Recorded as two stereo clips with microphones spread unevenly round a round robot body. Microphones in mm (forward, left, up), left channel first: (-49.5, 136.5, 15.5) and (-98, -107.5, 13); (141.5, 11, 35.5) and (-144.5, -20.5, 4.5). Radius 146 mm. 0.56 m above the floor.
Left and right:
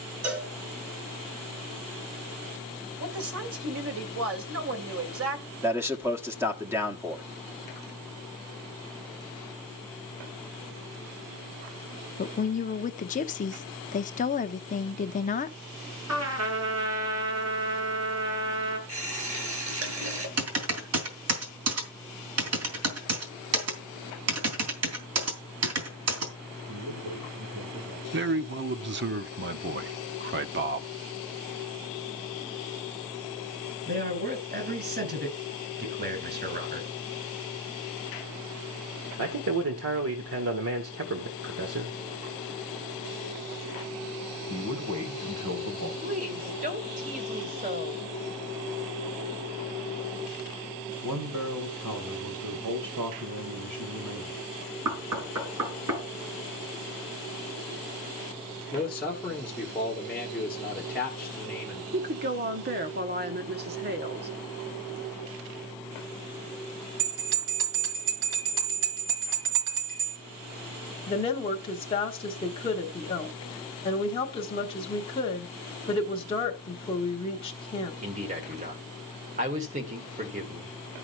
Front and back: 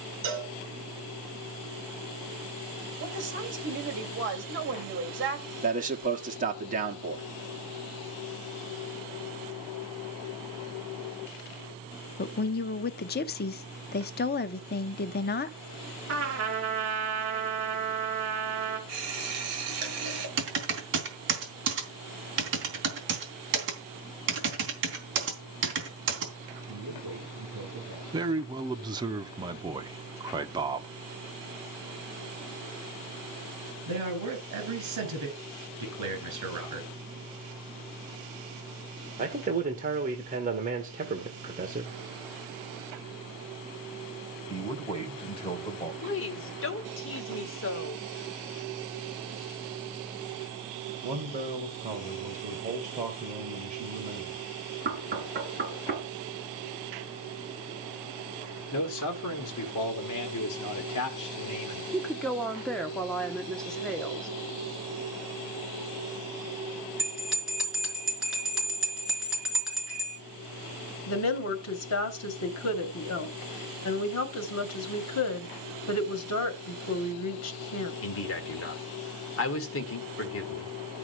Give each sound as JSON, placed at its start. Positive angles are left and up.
{"t": 0.2, "sound": "a cowbell", "azimuth_deg": -125, "distance_m": 3.0}
{"t": 3.0, "sound": "a woman speaking", "azimuth_deg": -125, "distance_m": 3.0}
{"t": 5.6, "sound": "a man speaking", "azimuth_deg": -170, "distance_m": 1.4}
{"t": 12.2, "sound": "a woman speaking", "azimuth_deg": 45, "distance_m": 0.6}
{"t": 16.1, "sound": "a trumpet", "azimuth_deg": -130, "distance_m": 4.0}
{"t": 18.9, "sound": "a running tap", "azimuth_deg": -135, "distance_m": 6.0}
{"t": 20.4, "sound": "typing on a keyboard", "azimuth_deg": -125, "distance_m": 3.5}
{"t": 26.7, "sound": "a man speaking", "azimuth_deg": -140, "distance_m": 8.5}
{"t": 28.1, "sound": "a man speaking", "azimuth_deg": -110, "distance_m": 0.9}
{"t": 33.9, "sound": "a man speaking", "azimuth_deg": -150, "distance_m": 4.5}
{"t": 39.2, "sound": "a man speaking", "azimuth_deg": -115, "distance_m": 1.6}
{"t": 44.5, "sound": "a man speaking", "azimuth_deg": -70, "distance_m": 3.0}
{"t": 46.0, "sound": "a woman speaking", "azimuth_deg": -40, "distance_m": 1.9}
{"t": 51.0, "sound": "a man speaking", "azimuth_deg": -110, "distance_m": 2.5}
{"t": 54.9, "sound": "knocking", "azimuth_deg": -115, "distance_m": 7.0}
{"t": 58.7, "sound": "a man speaking", "azimuth_deg": -5, "distance_m": 1.6}
{"t": 61.9, "sound": "a woman speaking", "azimuth_deg": -90, "distance_m": 1.2}
{"t": 67.0, "sound": "a bell", "azimuth_deg": -85, "distance_m": 4.0}
{"t": 71.1, "sound": "a woman speaking", "azimuth_deg": 15, "distance_m": 1.7}
{"t": 78.0, "sound": "a man speaking", "azimuth_deg": -40, "distance_m": 1.7}